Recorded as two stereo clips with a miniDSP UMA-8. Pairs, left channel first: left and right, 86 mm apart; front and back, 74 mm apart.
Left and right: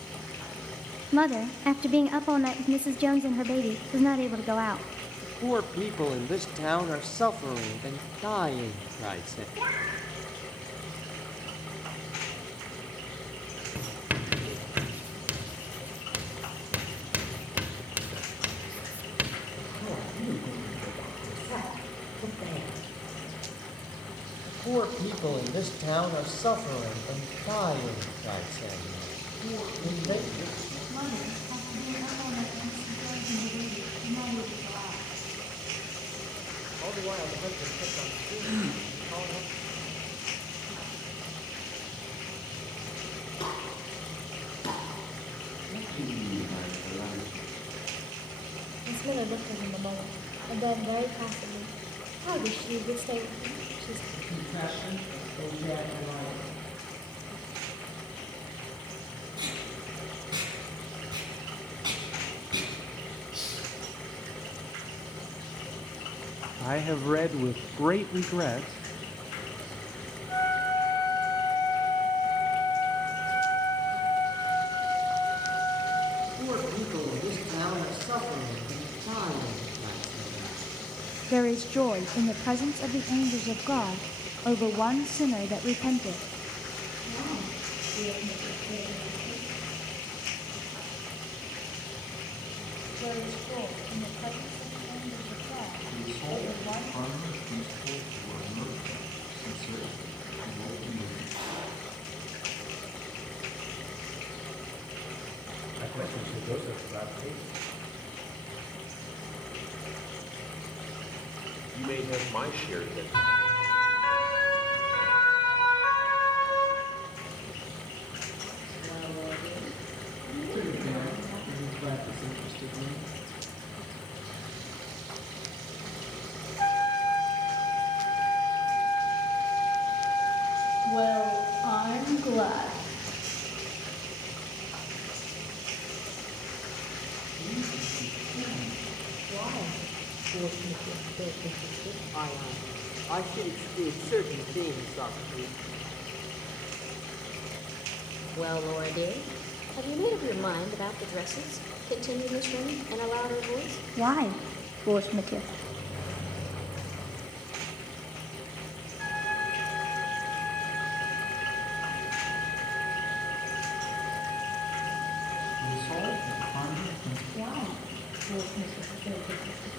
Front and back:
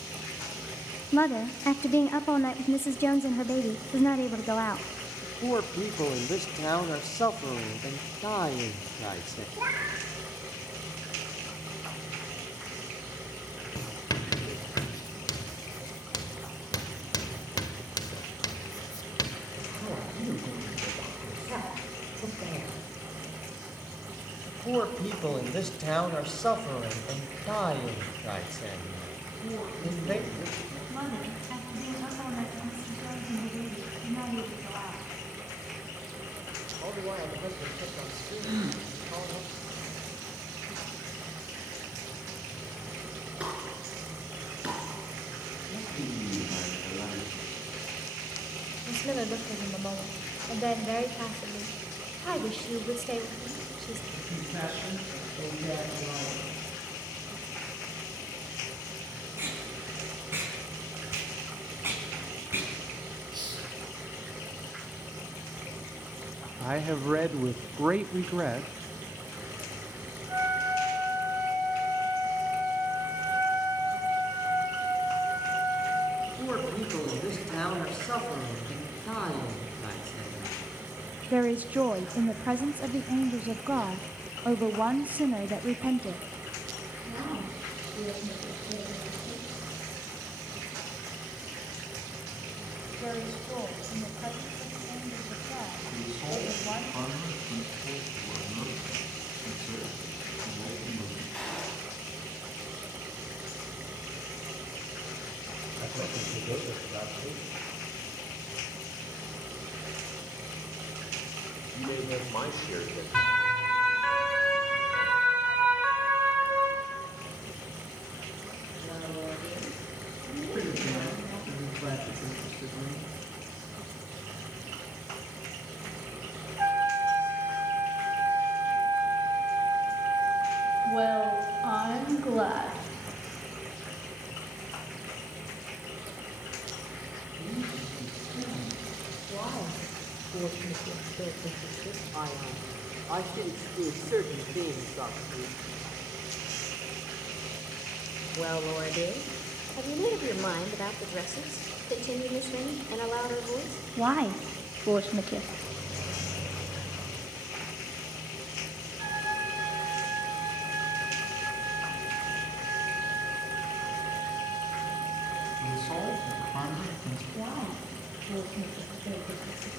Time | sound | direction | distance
1.1 | a woman speaking | 25° right | 0.7 m
5.2 | a man speaking | 10° left | 1.0 m
9.6 | a cat meowing | 130° right | 1.7 m
13.8 | writing | 25° right | 1.4 m
19.6 | a woman speaking | 105° left | 3 m
24.5 | a man speaking | 85° left | 2.5 m
29.2 | a man speaking | 70° left | 8.5 m
30.9 | a woman speaking | 110° right | 5 m
36.8 | a man speaking | 165° right | 2.5 m
38.4 | a gasp | 150° right | 3 m
43.4 | a pop | 110° left | 8 m
45.7 | a man speaking | 60° left | 4.5 m
48.9 | a woman speaking | 85° right | 2 m
54.1 | a woman speaking | 115° left | 9.5 m
59.4 | tape being pulled | 120° right | 6 m
63.3 | a hiss | 175° right | 6 m
66.6 | a man speaking | 130° left | 0.7 m
70.3 | a flute | 140° left | 3 m
76.2 | a man speaking | 80° right | 5 m
81.3 | a woman speaking | 155° left | 0.6 m
87.0 | a woman speaking | 125° left | 8 m
93.0 | a woman speaking | 75° left | 3.5 m
95.9 | a man speaking | 105° left | 4.5 m
101.3 | a gunshot | 80° right | 5 m
105.8 | a man speaking | 155° right | 7 m
111.7 | a man speaking | 15° left | 2.5 m
113.1 | a siren | 85° left | 6 m
118.8 | a woman speaking | 95° left | 9.5 m
120.5 | a woman speaking | 115° right | 7.5 m
126.6 | a trumpet | 125° left | 1.9 m
130.8 | a woman speaking | 110° left | 4 m
137.3 | a woman speaking | 90° left | 9 m
139.3 | a woman speaking | 65° right | 2.5 m
142.1 | a man speaking | 140° left | 2 m
148.4 | a woman speaking | 50° left | 1.8 m
154.0 | a woman speaking | 125° right | 1.2 m
155.6 | a microwave | 100° left | 1.8 m
159.0 | a trumpet | 165° left | 8 m
165.6 | a man speaking | 80° left | 4 m
167.3 | a woman speaking | 155° right | 10 m